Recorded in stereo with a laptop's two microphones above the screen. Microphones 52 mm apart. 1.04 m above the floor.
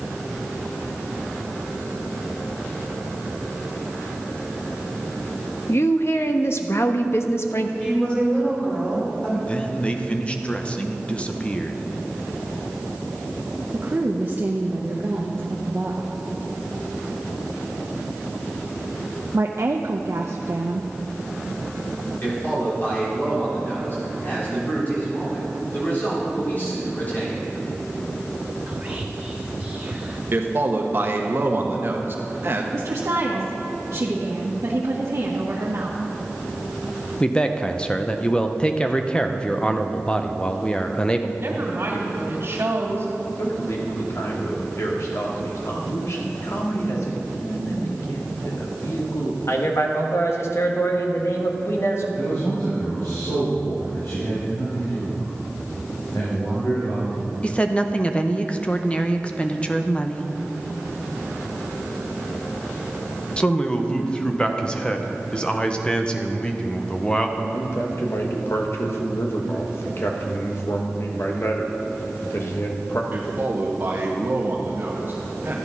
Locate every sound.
5.7 s a woman speaking: 55° left (ahead or behind), 1.0 m
7.8 s a woman speaking: 20° left (ahead or behind), 3 m
9.5 s a man speaking: 25° left (ahead or behind), 0.7 m
13.7 s a woman speaking: 35° right (ahead or behind), 0.7 m
19.3 s a woman speaking: 65° right (ahead or behind), 0.5 m
22.2 s a man speaking: 35° left (ahead or behind), 3.5 m
28.7 s whispering: 35° right (ahead or behind), 1.0 m
30.3 s a man speaking: 45° right (ahead or behind), 1.0 m
32.7 s a woman speaking: 60° right (ahead or behind), 1.5 m
37.2 s a man speaking: 20° left (ahead or behind), 0.6 m
41.4 s a woman speaking: 55° right (ahead or behind), 2.5 m
43.4 s a man speaking: 70° left (ahead or behind), 2.5 m
49.5 s a man speaking: 60° left (ahead or behind), 1.5 m
52.2 s a man speaking: 70° left (ahead or behind), 3.5 m
57.4 s a woman speaking: 25° left (ahead or behind), 0.6 m
63.4 s a man speaking: 20° left (ahead or behind), 0.8 m
67.4 s a man speaking: 55° left (ahead or behind), 1.3 m
73.1 s a man speaking: 40° right (ahead or behind), 1.0 m